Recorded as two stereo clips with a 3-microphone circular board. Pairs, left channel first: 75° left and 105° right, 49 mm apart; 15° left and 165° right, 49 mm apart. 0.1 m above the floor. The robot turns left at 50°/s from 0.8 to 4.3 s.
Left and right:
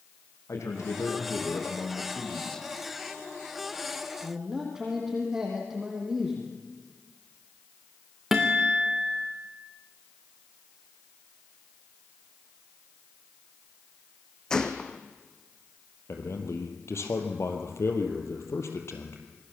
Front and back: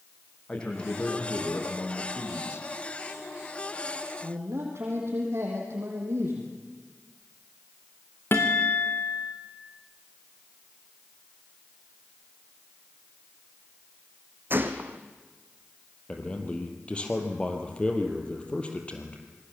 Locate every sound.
0.5 s a man speaking: 85° left, 5 m; by 2.7 s 10° right, 5 m
4.2 s a man speaking: 175° left, 4 m
8.3 s a guitar: 20° right, 3 m
14.5 s a gunshot: 150° left, 1.4 m
16.1 s a man speaking: 80° left, 3 m